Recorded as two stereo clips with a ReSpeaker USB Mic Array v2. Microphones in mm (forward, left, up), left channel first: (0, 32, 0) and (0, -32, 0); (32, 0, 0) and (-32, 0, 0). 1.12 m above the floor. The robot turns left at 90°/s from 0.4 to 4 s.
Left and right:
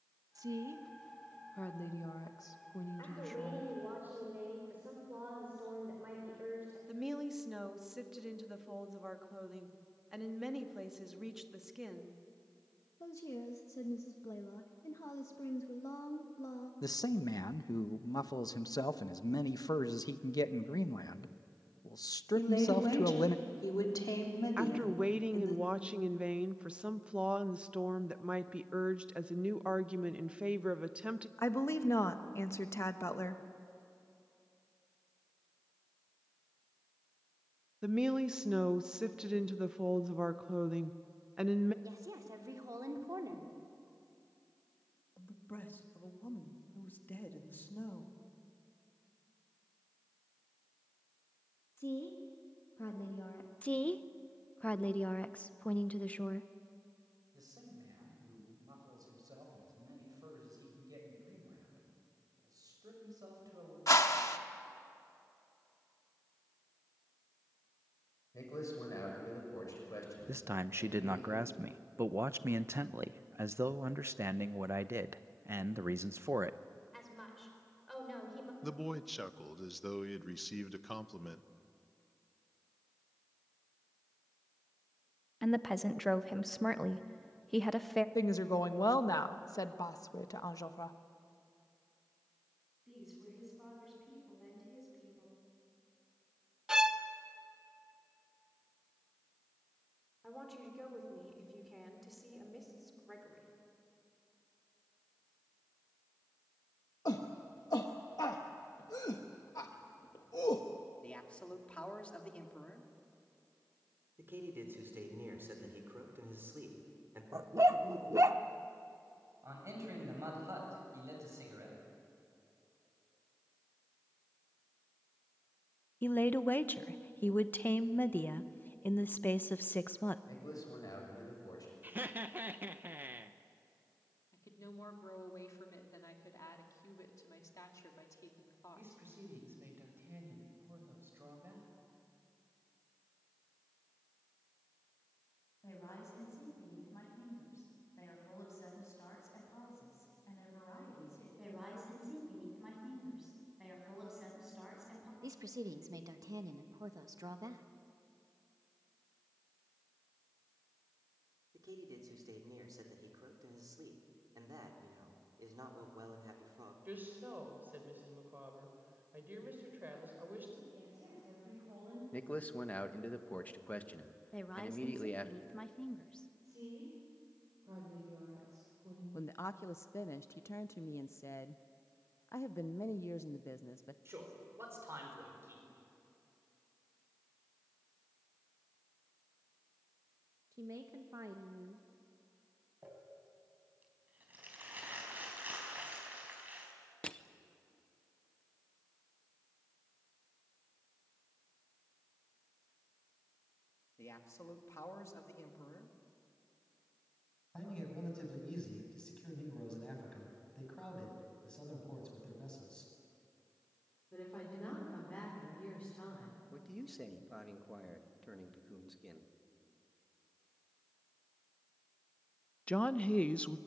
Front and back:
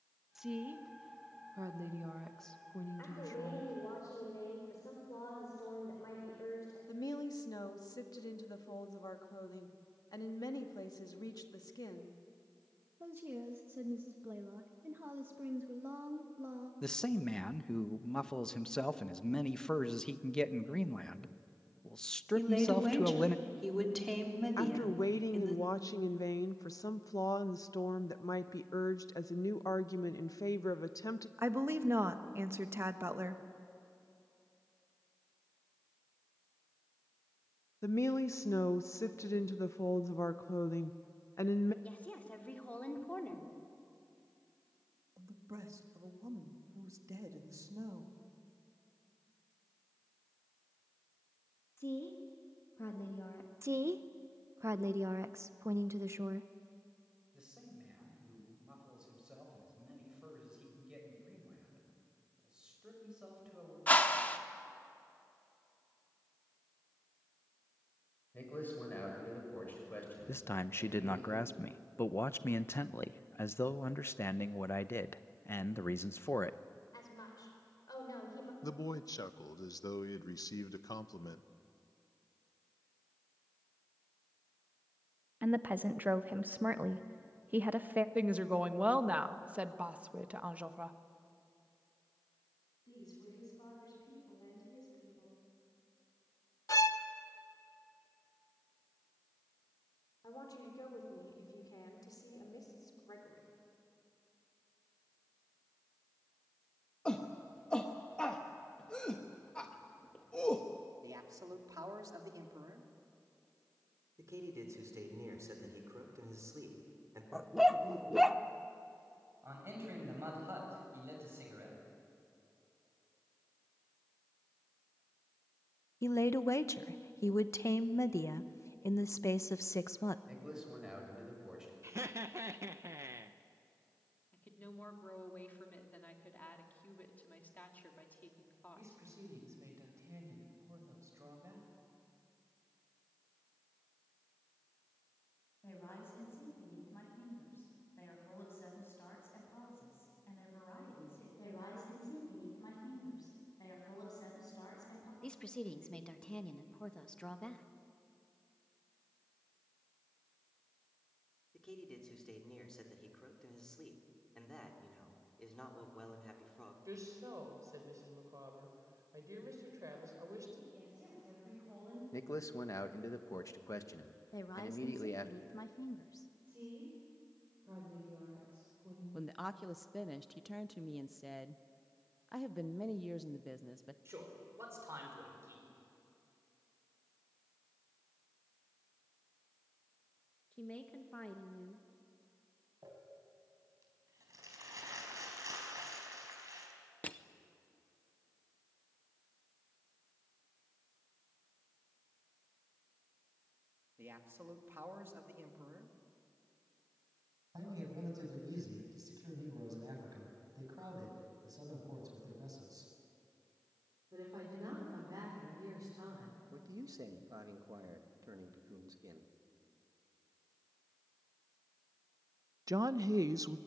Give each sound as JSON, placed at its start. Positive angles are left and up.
{"t": 0.3, "sound": "a woman speaking", "azimuth_deg": -95, "distance_m": 1.3}
{"t": 3.0, "sound": "a woman speaking", "azimuth_deg": 60, "distance_m": 3.5}
{"t": 6.9, "sound": "a woman speaking", "azimuth_deg": -5, "distance_m": 1.7}
{"t": 13.0, "sound": "a woman speaking", "azimuth_deg": 125, "distance_m": 1.2}
{"t": 16.8, "sound": "a man speaking", "azimuth_deg": 80, "distance_m": 0.8}
{"t": 22.4, "sound": "a woman speaking", "azimuth_deg": 90, "distance_m": 3.5}
{"t": 24.6, "sound": "a woman speaking", "azimuth_deg": -20, "distance_m": 0.8}
{"t": 31.4, "sound": "a woman speaking", "azimuth_deg": 135, "distance_m": 1.1}
{"t": 37.8, "sound": "a woman speaking", "azimuth_deg": -15, "distance_m": 0.6}
{"t": 41.8, "sound": "a woman speaking", "azimuth_deg": -65, "distance_m": 2.5}
{"t": 45.2, "sound": "a man speaking", "azimuth_deg": 150, "distance_m": 2.0}
{"t": 51.8, "sound": "a woman speaking", "azimuth_deg": 45, "distance_m": 1.6}
{"t": 53.6, "sound": "a woman speaking", "azimuth_deg": 155, "distance_m": 0.9}
{"t": 57.3, "sound": "a man speaking", "azimuth_deg": -105, "distance_m": 6.5}
{"t": 63.9, "sound": "a whoosh", "azimuth_deg": 65, "distance_m": 1.2}
{"t": 68.3, "sound": "a man speaking", "azimuth_deg": 60, "distance_m": 6.5}
{"t": 70.3, "sound": "a man speaking", "azimuth_deg": -45, "distance_m": 0.6}
{"t": 76.9, "sound": "a woman speaking", "azimuth_deg": 0, "distance_m": 4.5}
{"t": 78.6, "sound": "a man speaking", "azimuth_deg": 0, "distance_m": 0.8}
{"t": 85.4, "sound": "a woman speaking", "azimuth_deg": 175, "distance_m": 0.7}
{"t": 88.2, "sound": "a woman speaking", "azimuth_deg": 110, "distance_m": 1.0}
{"t": 92.9, "sound": "a woman speaking", "azimuth_deg": 0, "distance_m": 9.5}
{"t": 96.7, "sound": "a violin", "azimuth_deg": -10, "distance_m": 0.8}
{"t": 100.2, "sound": "a woman speaking", "azimuth_deg": 0, "distance_m": 3.5}
{"t": 107.0, "sound": "a shout", "azimuth_deg": 75, "distance_m": 1.2}
{"t": 111.0, "sound": "a man speaking", "azimuth_deg": 160, "distance_m": 2.5}
{"t": 114.2, "sound": "a man speaking", "azimuth_deg": -145, "distance_m": 3.5}
{"t": 117.3, "sound": "a dog barking", "azimuth_deg": -95, "distance_m": 0.9}
{"t": 119.4, "sound": "a man speaking", "azimuth_deg": -130, "distance_m": 7.0}
{"t": 126.0, "sound": "a woman speaking", "azimuth_deg": 35, "distance_m": 0.8}
{"t": 130.3, "sound": "a man speaking", "azimuth_deg": 100, "distance_m": 6.5}
{"t": 131.8, "sound": "laughter", "azimuth_deg": -145, "distance_m": 0.7}
{"t": 134.3, "sound": "a woman speaking", "azimuth_deg": 65, "distance_m": 2.5}
{"t": 138.8, "sound": "a woman speaking", "azimuth_deg": -140, "distance_m": 5.5}
{"t": 145.6, "sound": "a woman speaking", "azimuth_deg": 50, "distance_m": 8.0}
{"t": 151.4, "sound": "a woman speaking", "azimuth_deg": -5, "distance_m": 7.5}
{"t": 155.2, "sound": "a woman speaking", "azimuth_deg": -75, "distance_m": 1.4}
{"t": 161.5, "sound": "a man speaking", "azimuth_deg": -80, "distance_m": 3.0}
{"t": 166.8, "sound": "a woman speaking", "azimuth_deg": -150, "distance_m": 4.5}
{"t": 170.7, "sound": "a woman speaking", "azimuth_deg": -110, "distance_m": 6.0}
{"t": 172.1, "sound": "a man speaking", "azimuth_deg": 25, "distance_m": 1.2}
{"t": 174.3, "sound": "a woman speaking", "azimuth_deg": 15, "distance_m": 1.2}
{"t": 176.4, "sound": "a woman speaking", "azimuth_deg": -120, "distance_m": 4.0}
{"t": 179.1, "sound": "a woman speaking", "azimuth_deg": 90, "distance_m": 0.6}
{"t": 184.1, "sound": "a man speaking", "azimuth_deg": -135, "distance_m": 5.0}
{"t": 190.5, "sound": "a woman speaking", "azimuth_deg": -65, "distance_m": 1.2}
{"t": 192.8, "sound": "crumpling", "azimuth_deg": -150, "distance_m": 4.0}
{"t": 197.0, "sound": "crushing", "azimuth_deg": 35, "distance_m": 0.8}
{"t": 204.0, "sound": "a man speaking", "azimuth_deg": 130, "distance_m": 2.0}
{"t": 207.5, "sound": "a man speaking", "azimuth_deg": 165, "distance_m": 7.0}
{"t": 214.1, "sound": "a woman speaking", "azimuth_deg": 155, "distance_m": 4.0}
{"t": 216.5, "sound": "a man speaking", "azimuth_deg": 180, "distance_m": 1.8}
{"t": 222.7, "sound": "a woman speaking", "azimuth_deg": 160, "distance_m": 0.6}